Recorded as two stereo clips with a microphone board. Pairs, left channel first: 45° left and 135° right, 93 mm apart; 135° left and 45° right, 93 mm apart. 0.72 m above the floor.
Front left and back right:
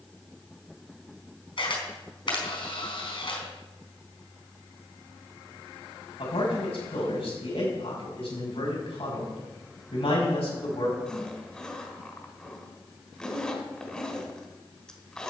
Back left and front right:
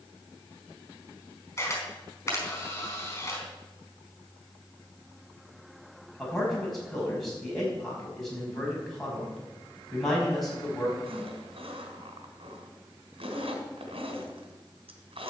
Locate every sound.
1.6 s a camera shutter: 75° left, 4 m
6.2 s a man speaking: 50° left, 4.5 m
11.1 s a zipper: 35° right, 2 m